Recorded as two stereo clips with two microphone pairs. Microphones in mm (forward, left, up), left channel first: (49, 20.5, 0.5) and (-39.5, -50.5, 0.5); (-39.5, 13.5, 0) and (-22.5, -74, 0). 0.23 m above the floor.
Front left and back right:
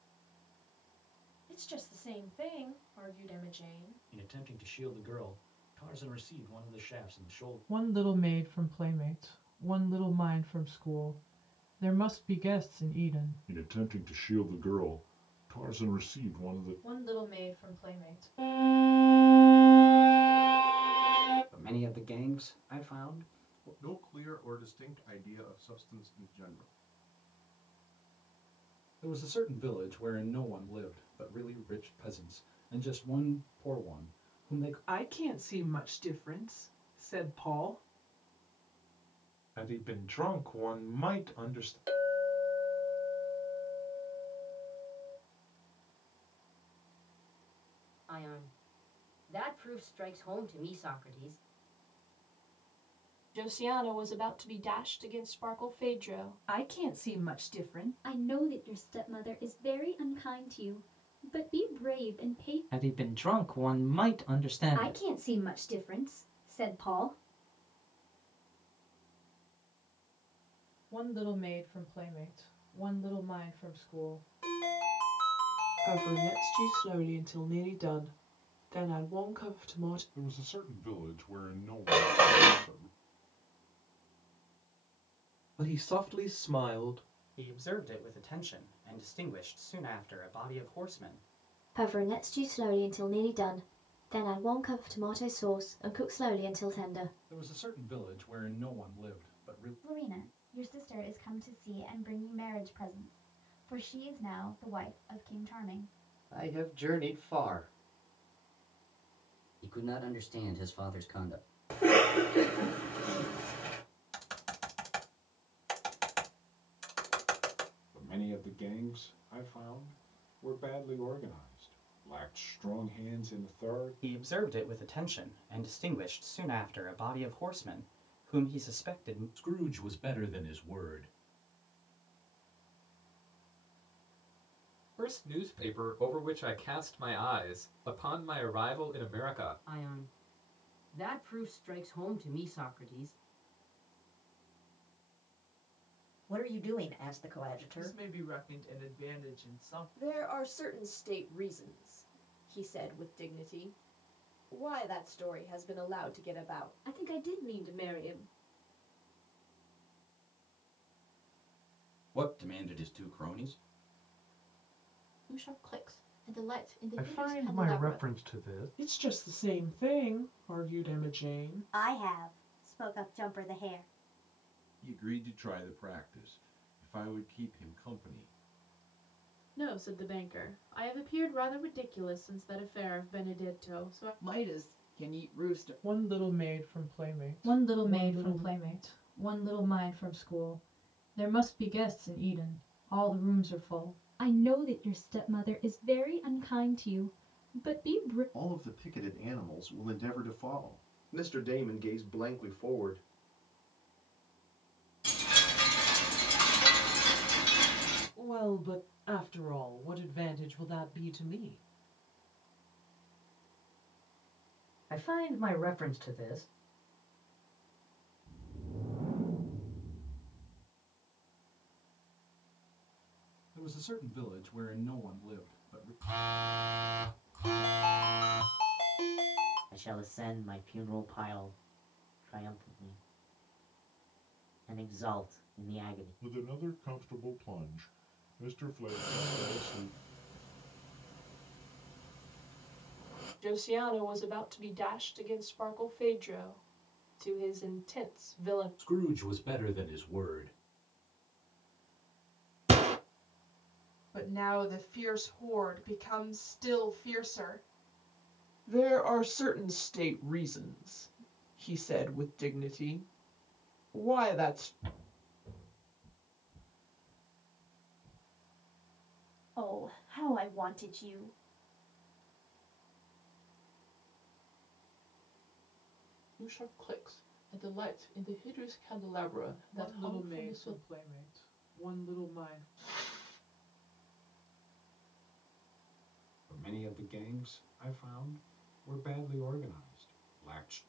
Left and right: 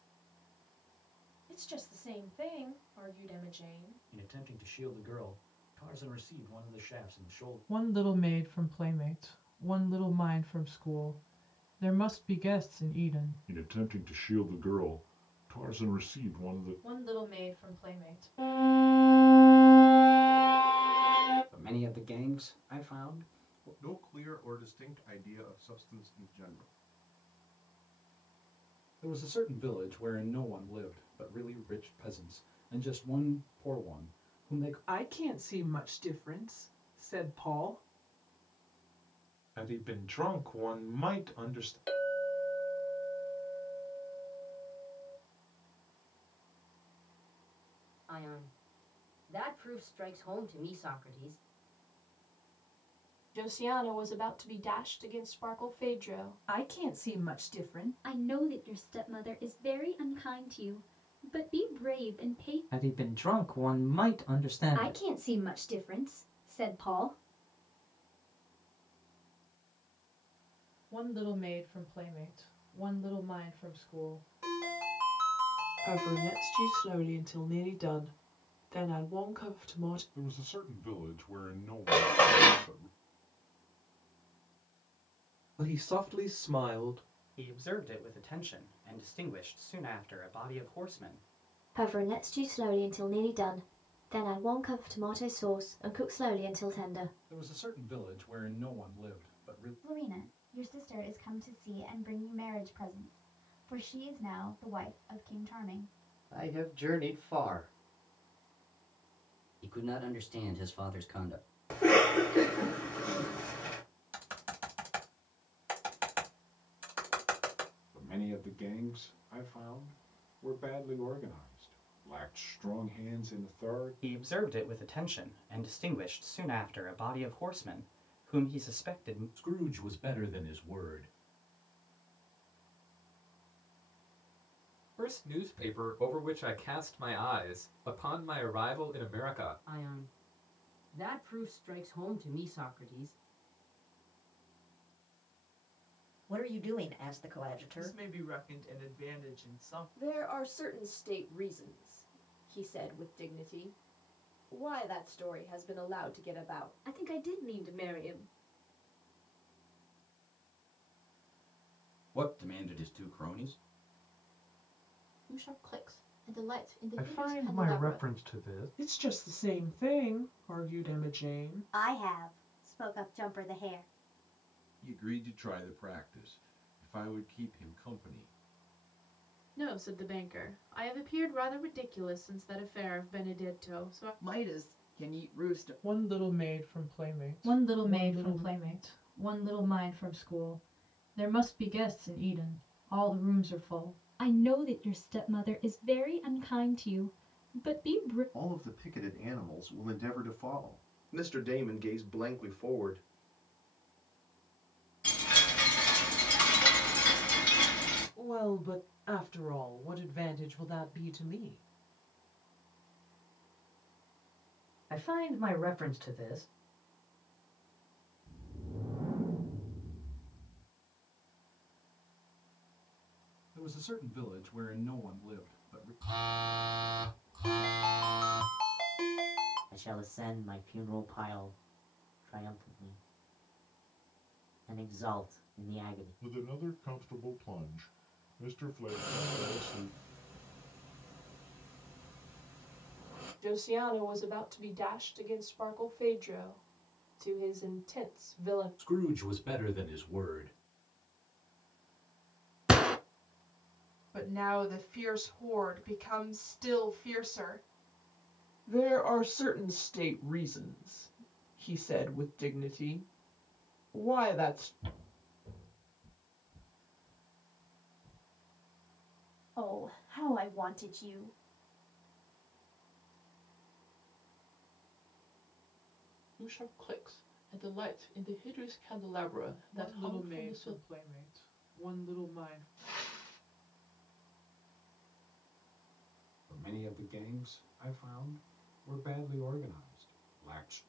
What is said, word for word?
It's just the same thing, argued Emma Jane. In attempting to shield the girl, Tarzan received one of the shafts in the shoulder. One little maid from Playmates, one little mind from school. There must be guests in Eden. In attempting to shield the girl, Tarzan received one of the... One little maid from Playmates. But many of the gangs, I found... No clear or distinct idea of substance in general. There was a certain village wherein no one lived but really rich peasants, and just one poor one, whom they... I can't see much difference, said Paul. Had he been drunk, one might understand. Ion. That proof strikes home to me, Socrates. Josiana was about to be dashed against Sparkle Phaedro. I can't see much different. I know that your stepmother is very unkind to you, but be brave and pay... Had he been drunk, one might understand. I it. can't see much difference, said Paul. One little maid from Playmates, one little mind from school. Cover Annette stew slowly until nearly done. Then add one cup of tomato... There was a certain village wherein no one... But he softly smiled. He observed it with attention, and distinguished soon after a body of horsemen. Cover Annette stew slowly until nearly done. Then add one cup of tomato sauce and cook slowly until tender. There was a certain village wherein no one lived, but really... Florina, your sister is come to see and bring you marriage presents, for she is now the wife of King Charming. I have journeyed far. He could not understand his father's conduct. Many of the gangs, I found, were badly organized, lacked strong hands in authority. He observed it with attention, and distinguished soon after a body of horsemen, whom he suspected... Scrooge was better than his word. First newspaper over which I cast my eyes upon my arrival in America. Ion. That proof strikes home to me, Socrates. What are you doing? Asked the coadjutor. This may be reckoned an advantage in some... There are certain state reasons, he said with dignity, why that story has been allowed to get about. I think I did mean to marry him. What demanded his two cronies? Two sharp clicks and the lights in the... I find my reference to this... It's just the same thing, argued Emma Jane. I have, spoke up Jumper the Hare. He agreed to try the practice, if I would keep him company. No, said the banker. I have appeared rather ridiculous since that affair of Benedetto, so... Midas can eat rooster. One little maid from Playmates. One little maid one from little... Playmates. One little mind from school. There must be guests in Eden. All the rooms are full. I know that your stepmother is very unkind to you, but be br... All of the picketed animals will endeavor to follow. Mister Damon gazed blankly forward. Well, but after all, what advantage will that be to me? I find my reference to this... There was a certain village wherein no one lived, but... I shall ascend my funeral pile triumphantly and exult in the agony. With another comfortable plunge, Mister Flake fell asleep. Josiana was about to be dashed against Sparkle Phaedro, to his intense villain. Scrooge was better than his word. But now the fierce horde becomes still fiercer. There are certain state reasons, he said with dignity, why that's... Oh, how I wanted you. Two sharp clicks, and the light in the hideous candelabra that one little maid from Playmates, one little mind. Many of the gangs, I found, were badly organized, lacked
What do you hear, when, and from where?
1.5 s a woman speaking: 15° right, 1.6 m
4.1 s a man speaking: 45° right, 1.8 m
7.7 s a woman speaking: 170° right, 1.2 m
13.5 s a man speaking: 130° right, 1.3 m
16.8 s a woman speaking: 5° right, 2.5 m
18.4 s a violin: 75° left, 0.8 m
21.5 s a man speaking: 15° right, 1.0 m
23.8 s a man speaking: 45° left, 2 m
29.0 s a man speaking: 45° left, 1.0 m
34.9 s a woman speaking: 30° right, 1.5 m
39.6 s a man speaking: 15° left, 1.0 m
41.9 s a clink: 170° left, 0.7 m
48.1 s a man speaking: 90° right, 1.2 m
53.4 s a woman speaking: 160° left, 1.2 m
56.5 s a woman speaking: 100° left, 1.0 m
58.0 s a woman speaking: 15° right, 1.8 m
62.7 s a man speaking: 120° left, 1.1 m
64.8 s a woman speaking: straight ahead, 1.0 m
70.9 s a woman speaking: 20° left, 1.0 m
74.4 s a ringtone: 25° right, 1.6 m
75.8 s a woman speaking: 150° right, 1.0 m
80.2 s a man speaking: 85° left, 1.1 m
81.9 s dishes clattering: 160° left, 0.7 m
85.6 s a man speaking: 30° right, 1.4 m
87.4 s a man speaking: 55° left, 1.1 m
91.8 s a woman speaking: 10° right, 2 m
97.3 s a man speaking: 15° right, 1.2 m
99.8 s a woman speaking: 10° right, 2 m
106.3 s a man speaking: 100° right, 1.2 m
109.6 s a man speaking: 5° right, 1.9 m
111.7 s a cough: 65° left, 1.2 m
114.1 s typing on a keyboard: 45° right, 0.9 m
117.9 s a man speaking: 20° left, 1.6 m
124.0 s a man speaking: 135° right, 1.0 m
129.4 s a man speaking: 60° right, 1.1 m
135.0 s a man speaking: 120° right, 1.2 m
139.7 s a man speaking: 50° right, 1.8 m
146.3 s a woman speaking: 15° left, 1.1 m
147.8 s a woman speaking: 10° left, 2 m
150.0 s a woman speaking: 65° left, 1.0 m
156.8 s a woman speaking: 5° left, 2.0 m
162.2 s a man speaking: 110° left, 1.2 m
165.3 s a woman speaking: 40° right, 1.9 m
167.0 s a man speaking: 165° left, 1.0 m
168.8 s a woman speaking: 50° left, 1.6 m
171.7 s a woman speaking: 80° left, 1.1 m
174.8 s a man speaking: 135° right, 1.6 m
179.6 s a woman speaking: 10° left, 2 m
184.2 s a woman speaking: 45° left, 2 m
185.8 s a woman speaking: 165° right, 1.3 m
187.4 s a woman speaking: 5° right, 2.5 m
194.2 s a woman speaking: 170° right, 1.3 m
198.3 s a man speaking: 40° left, 2.0 m
201.1 s a man speaking: 10° left, 1.6 m
205.0 s a chime: 35° left, 2.0 m
208.2 s a woman speaking: 55° left, 1.8 m
214.9 s a man speaking: 5° right, 1.2 m
218.3 s a whoosh: 120° right, 0.5 m
223.6 s a man speaking: 40° left, 2 m
226.0 s a phone buzzing: 75° right, 0.6 m
227.4 s a ringtone: 20° left, 0.7 m
229.7 s a man speaking: 80° right, 1.0 m
236.2 s a man speaking: 165° left, 1.0 m
238.9 s snoring: 15° right, 1.7 m
243.4 s a woman speaking: 55° right, 1.6 m
248.8 s a man speaking: 20° left, 2.0 m
252.7 s a gunshot: 160° right, 0.5 m
254.1 s a woman speaking: 5° right, 2.5 m
258.7 s a woman speaking: 115° left, 1.0 m
264.8 s footsteps: 80° right, 1.5 m; by 268.2 s straight ahead, 1.6 m
269.6 s a woman speaking: 105° left, 1.0 m
276.4 s a woman speaking: 30° left, 1.0 m
279.7 s a woman speaking: 10° left, 2 m
282.8 s a whoosh: 40° left, 2.0 m
286.5 s a man speaking: 45° right, 1.5 m